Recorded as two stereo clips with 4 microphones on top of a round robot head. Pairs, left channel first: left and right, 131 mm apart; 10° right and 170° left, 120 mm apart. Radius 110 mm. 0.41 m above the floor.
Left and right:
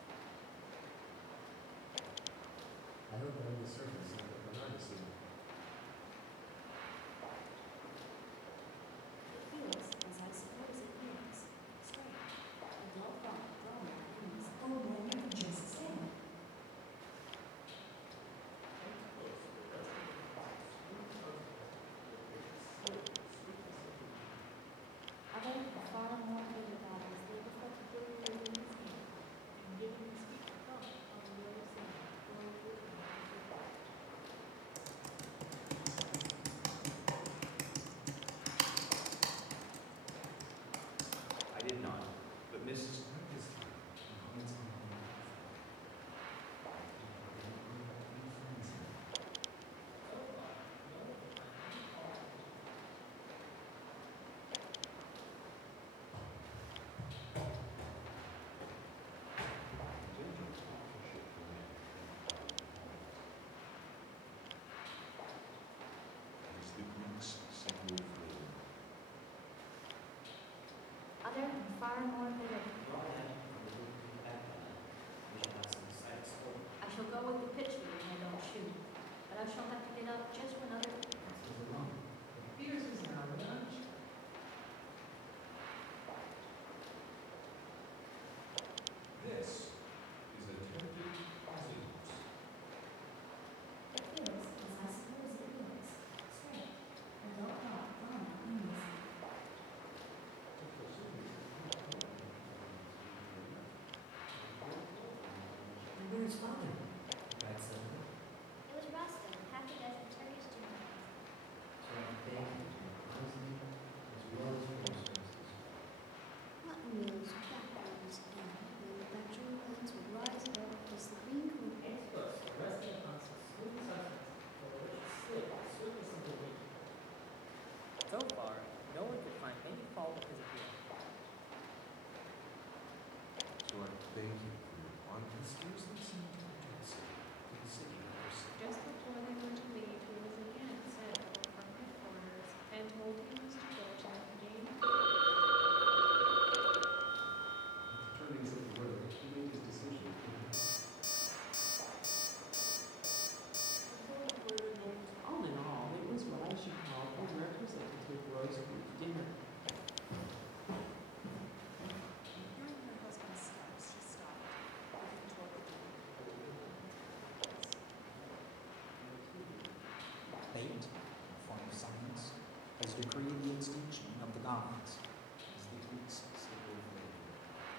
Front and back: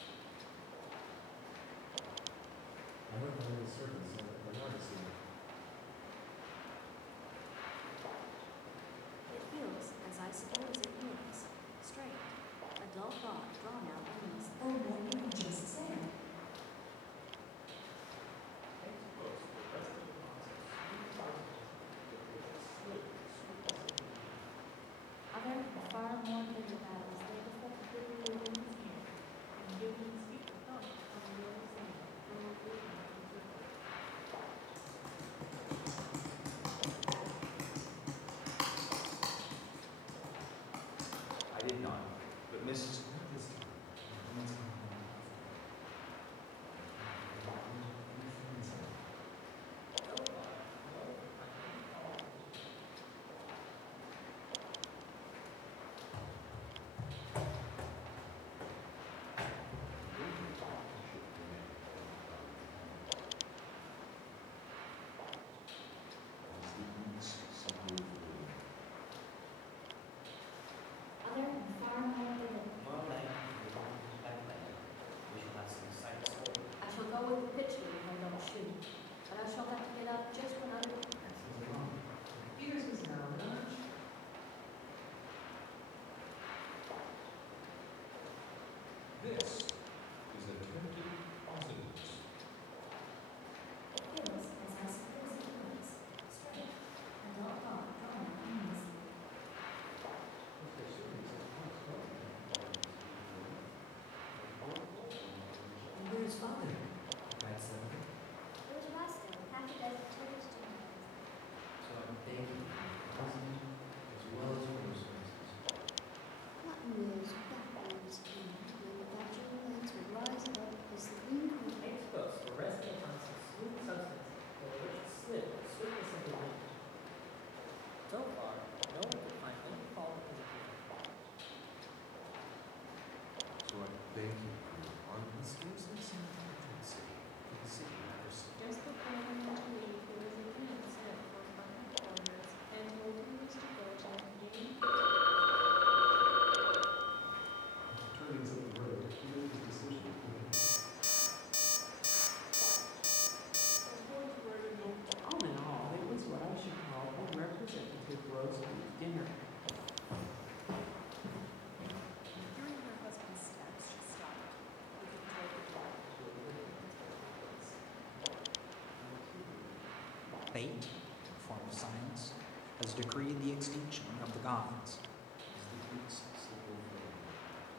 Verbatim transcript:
I heard the Holy Service of the Bernardus. It feels, as I suppose it feels, straight, a dull thought drawn out wings. Or what you just said. I think far more good about it is they just have to put it in his hand and give him speak the thought on the other side. I did not, but Missus Other and far more bitter. Well then, we won't respect that. We shall have some sights for. I shall go with the pitcher when I don't shoot, but I shall have to get up just when other people. Absolutely wrong. Here's his knowledge. This is a turkey sausage. It feels, as I suppose it feels, straight, and well thought, drawn, easy. Where's Father? Right, Senator. It was Roscoe, half a dozen Turkish generals. So I can thank you for the president as well as for your services. What news backwards came when the Dutcher lands would rise up as the Green Queen. Eight books were resting on some smooth substance for which slid the surface of the wind. So far, no one could find any fault with his appearance. So I thank you for your unscrupulously intelligence in the city of Just before the man to leave, he was again set for fucking corners and told him Mister George and Jane. Attorneys at the road, he made his decision. All in all, it was what I should call a representative roast beef dinner. Fate, a form of science, has decreed the extinction of the gods, as the Greeks slip over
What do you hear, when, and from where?
3.1 s a man speaking: 170° left, 2 m
9.3 s a woman speaking: 85° left, 1.2 m
14.6 s a woman speaking: 55° left, 3 m
18.8 s a man speaking: 115° left, 3.5 m
25.3 s a woman speaking: 105° right, 1.1 m
27.8 s a woman speaking: 120° right, 1.2 m
34.8 s typing on a keyboard: 110° right, 0.6 m
41.5 s a man speaking: 15° left, 1.5 m
43.1 s a man speaking: 5° right, 3 m
50.0 s a man speaking: 50° left, 3.5 m
56.1 s running footsteps: 25° left, 2.0 m; by 59.9 s 115° left, 3 m
60.0 s a man speaking: 75° right, 1.3 m
66.5 s a man speaking: 175° left, 1.3 m
71.2 s a woman speaking: 170° left, 1.6 m
72.8 s a man speaking: 90° left, 2.5 m
76.8 s a woman speaking: 10° left, 1.5 m
81.2 s a man speaking: 90° left, 3.5 m
82.6 s a woman speaking: 10° left, 3 m
89.2 s a man speaking: 25° right, 2.0 m
93.9 s a woman speaking: 30° left, 3.5 m
100.6 s a man speaking: 90° left, 1.6 m
106.0 s a man speaking: 55° right, 2 m
108.7 s a woman speaking: 5° left, 1.3 m
111.8 s a man speaking: 40° right, 2 m
116.6 s a woman speaking: straight ahead, 1.0 m
121.8 s a man speaking: 65° left, 1.6 m
128.1 s a man speaking: 150° right, 0.9 m
133.6 s a man speaking: 130° left, 1.0 m
135.3 s a man speaking: 115° left, 1.4 m
138.6 s a woman speaking: 10° right, 1.2 m
144.8 s a phone ringing: 60° right, 0.7 m
147.9 s a man speaking: 25° right, 2.5 m
150.5 s an alarm clock: 35° left, 0.7 m
153.9 s a man speaking: 100° right, 1.3 m
155.2 s a woman speaking: 70° right, 0.9 m
159.7 s footsteps: 65° left, 0.8 m; by 162.5 s 130° left, 4 m
162.6 s a woman speaking: 50° left, 0.9 m
166.1 s a man speaking: 130° left, 1.8 m
170.5 s a man speaking: 70° left, 0.9 m
175.4 s a man speaking: 145° left, 1.2 m